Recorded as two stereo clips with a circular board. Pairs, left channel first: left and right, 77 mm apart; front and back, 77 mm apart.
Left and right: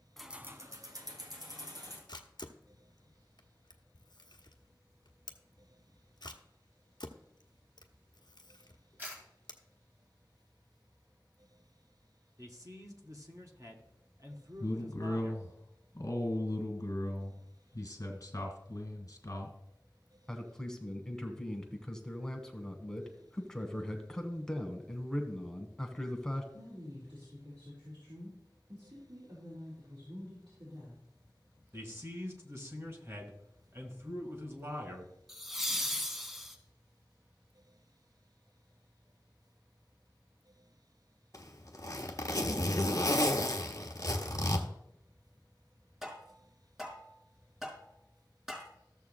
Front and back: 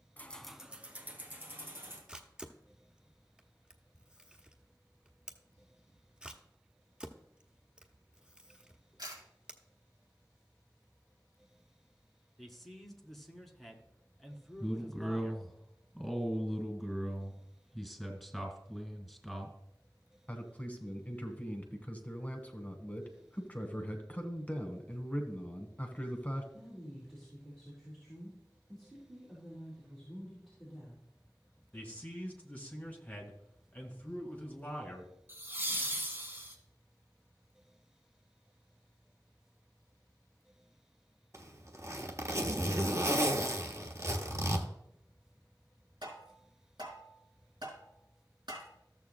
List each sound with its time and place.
0.2 s keys jangling: 10° left, 0.7 m; by 2.0 s 120° right, 3 m
2.1 s a camera shutter: 100° left, 0.9 m
9.0 s a camera shutter: 155° right, 4 m
12.4 s a man speaking: 85° right, 1.5 m
14.6 s a man speaking: 90° left, 1.7 m
20.3 s a man speaking: 20° left, 1.1 m
26.5 s a woman speaking: 85° right, 4 m
31.7 s a man speaking: 60° right, 1.9 m
35.3 s laughter: 170° right, 1.1 m
41.3 s a zipper: 135° left, 1.1 m
46.0 s tapping: 175° right, 4.5 m